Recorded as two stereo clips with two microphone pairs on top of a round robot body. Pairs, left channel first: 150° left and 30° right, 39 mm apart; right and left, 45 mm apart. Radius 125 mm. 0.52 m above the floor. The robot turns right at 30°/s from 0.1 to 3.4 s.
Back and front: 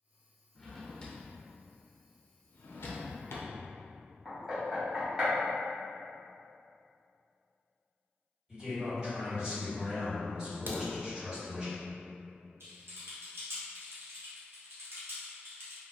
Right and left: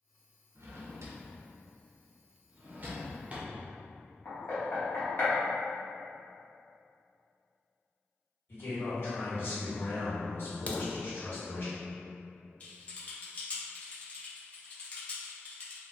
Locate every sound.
0.6 s a drawer: 70° left, 0.5 m; by 3.5 s 155° left, 0.5 m
4.2 s knocking: 105° right, 1.3 m
8.5 s a man speaking: 100° right, 1.9 m
10.7 s a crack: 40° right, 0.5 m
12.6 s typing on a keyboard: 30° right, 0.9 m